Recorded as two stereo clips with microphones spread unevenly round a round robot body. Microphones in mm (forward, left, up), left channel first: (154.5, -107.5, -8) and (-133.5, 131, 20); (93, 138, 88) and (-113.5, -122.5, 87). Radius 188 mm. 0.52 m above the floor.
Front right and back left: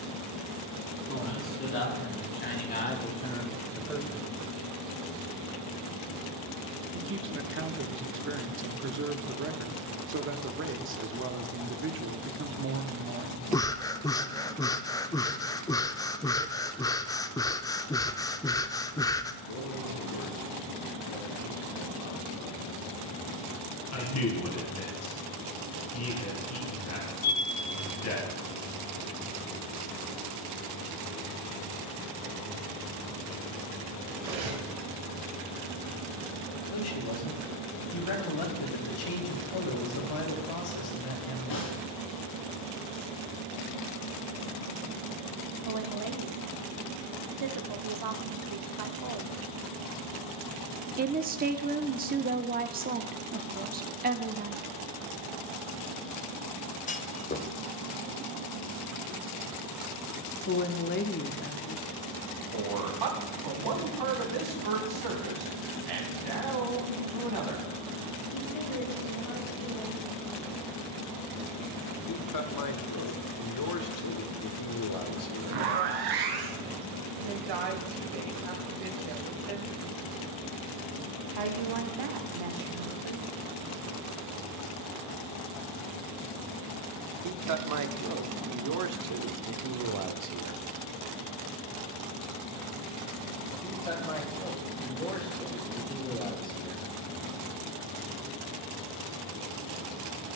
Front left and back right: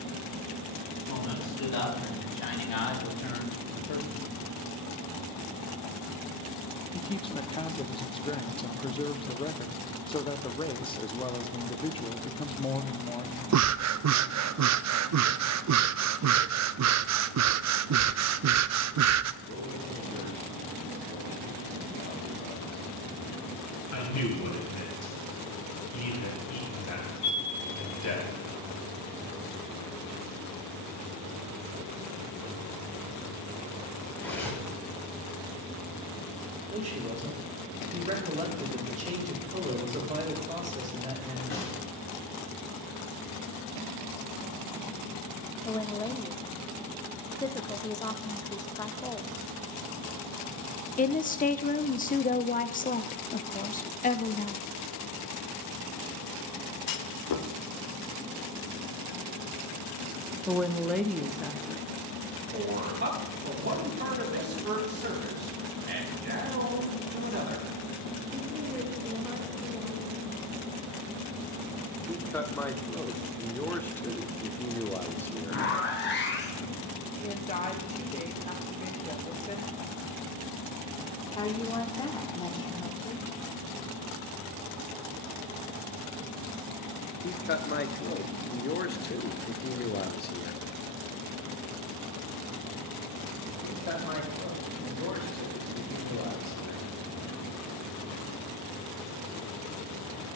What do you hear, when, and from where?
1.1 s a man speaking: 15° left, 5.5 m; by 4.3 s 60° left, 3 m
6.9 s a man speaking: 110° left, 1.2 m
13.5 s breathing: 115° right, 0.6 m
19.4 s a man speaking: 10° right, 3.5 m
23.9 s a man speaking: 10° left, 3.5 m
27.2 s a chime: 5° right, 7 m
34.2 s cutlery clinking: 135° left, 7.5 m
36.7 s a man speaking: 60° right, 4 m
41.5 s a snare drum: 5° right, 7.5 m
45.6 s a woman speaking: 130° left, 1.3 m
51.0 s a woman speaking: 90° left, 1.1 m
56.9 s a clunk: 30° left, 1.3 m
60.5 s a woman speaking: 40° right, 1.1 m
62.5 s a man speaking: 175° left, 5 m
68.3 s a woman speaking: 45° right, 6.5 m
72.1 s a man speaking: 30° right, 1.6 m
75.5 s a zipper: 110° left, 2.5 m
77.1 s a woman speaking: 120° left, 3 m
81.3 s a woman speaking: 125° left, 1.3 m
87.2 s a man speaking: 110° left, 1.2 m
93.6 s a man speaking: 35° left, 3.5 m